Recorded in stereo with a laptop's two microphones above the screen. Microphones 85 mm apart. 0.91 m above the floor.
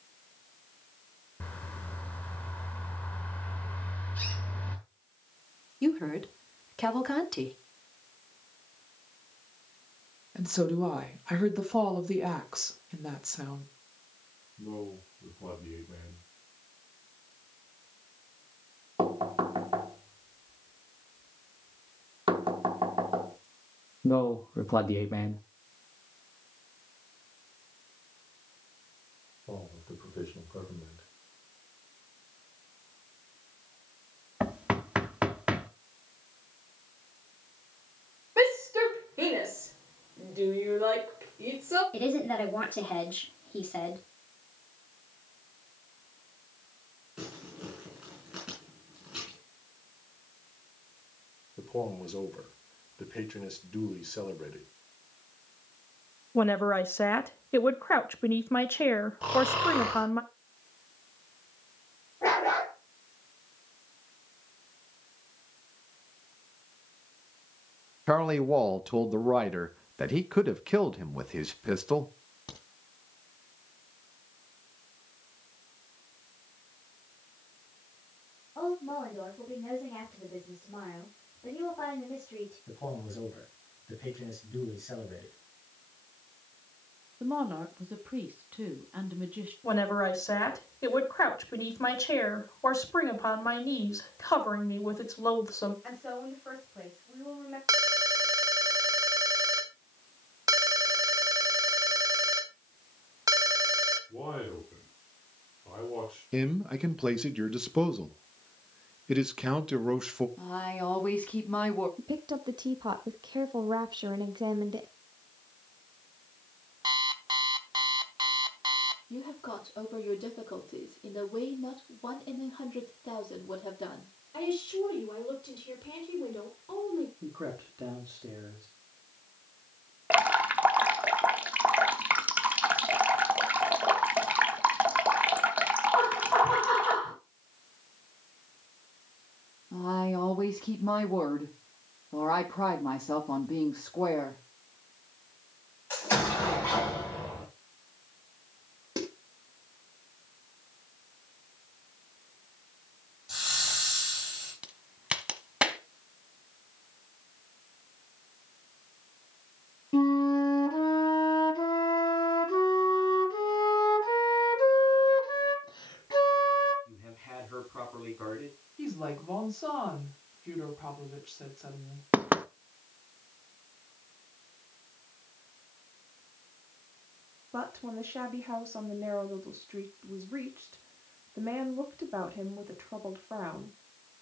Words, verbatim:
You heard Cavalcanti. And so do I. I heard the fall of the axe in that sound. No, replied the ape-man. No, replied the ape-man. Fall of the provisional government. Mister Penis, do you like pizza? It isn't that I want to hedge, he said. The poem was over. The patroness duly celebrated. Whenever I sat, it would crouch beneath my chair or spring upon my... Charlie Wall told the writer that he could have killed him with his pistol. Old Mullendorf will be nosing after the business tomorrow, but he will find the mystery t- The poem was over. The patroness duly celebrated. The monarch was a priest, too, and a magician. Whenever I sat, it would crouch beneath my chair or spring upon my knees, covering me with its loathsome... And so, in the first place, we will remember... Wide open. I watch... Him I can place at your disposal. It is Count de Rochefort. I always keep my word. He picked up the teapot with careful rapture and examined it. You have got over your difficulties in a way not one in a hundred thousand would have done. I assure you I looked into your pantry window only... He crept downstairs. I always keep my word, for I pride myself on being square. Properly guarded? He's like Von Sohn, Fyodor Pavlovich said suddenly. But when the shabby house on the narrow little street was reached, the man looked about him with a troubled frown.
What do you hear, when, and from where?
1.4 s a bird: 20° left (ahead or behind), 1.5 m
5.8 s a woman speaking: centre (ahead or behind), 2 m
10.3 s a woman speaking: 5° right (ahead or behind), 1.3 m
14.6 s a man speaking: 20° left (ahead or behind), 5.5 m
19.0 s knocking: 80° right, 1.1 m
24.0 s a man speaking: 35° left (ahead or behind), 1.0 m
29.5 s a man speaking: 35° left (ahead or behind), 3.5 m
34.4 s knocking: 15° right (ahead or behind), 1.3 m
38.4 s a shout: 30° right (ahead or behind), 3 m
41.9 s a woman speaking: 20° left (ahead or behind), 2 m
47.2 s crumpling: 5° right (ahead or behind), 5 m
51.6 s a man speaking: 10° left (ahead or behind), 3 m
56.4 s a woman speaking: 25° left (ahead or behind), 1.0 m
59.2 s snoring: 10° right (ahead or behind), 5 m
62.2 s a dog barking: 30° left (ahead or behind), 8 m
68.1 s a man speaking: 5° right (ahead or behind), 0.6 m
72.5 s a crack: 55° left (ahead or behind), 2.5 m
78.5 s a woman speaking: 30° left (ahead or behind), 6.5 m
82.7 s a man speaking: 40° left (ahead or behind), 7 m
87.2 s a woman speaking: 20° right (ahead or behind), 1.3 m
89.6 s a woman speaking: 35° left (ahead or behind), 3 m
95.8 s a woman speaking: centre (ahead or behind), 5 m
97.7 s a ringtone: 45° right (ahead or behind), 1.0 m
104.1 s a man speaking: 5° left (ahead or behind), 2.5 m
106.3 s a man speaking: 5° right (ahead or behind), 0.7 m
110.4 s a woman speaking: 20° left (ahead or behind), 1.4 m
112.0 s a woman speaking: 60° right (ahead or behind), 1.0 m
116.8 s an alarm clock: 55° right (ahead or behind), 0.9 m
119.1 s a woman speaking: 75° left (ahead or behind), 1.8 m
124.3 s a woman speaking: 65° left (ahead or behind), 3 m
127.2 s a man speaking: 40° right (ahead or behind), 1.6 m
130.1 s dripping: 20° right (ahead or behind), 0.9 m
135.9 s laughter: 5° left (ahead or behind), 8.5 m
139.7 s a woman speaking: 35° left (ahead or behind), 1.5 m
145.9 s an explosion: 25° left (ahead or behind), 7.5 m
149.0 s a snare drum: 50° right (ahead or behind), 1.8 m
153.3 s a hiss: centre (ahead or behind), 8.5 m
154.6 s a crack: 15° right (ahead or behind), 1.1 m
159.9 s a flute: 60° left (ahead or behind), 1.6 m
166.8 s a man speaking: 5° right (ahead or behind), 8.5 m
168.8 s a woman speaking: 5° left (ahead or behind), 3 m
172.1 s knocking: 20° right (ahead or behind), 0.5 m
177.5 s a woman speaking: 30° right (ahead or behind), 1.7 m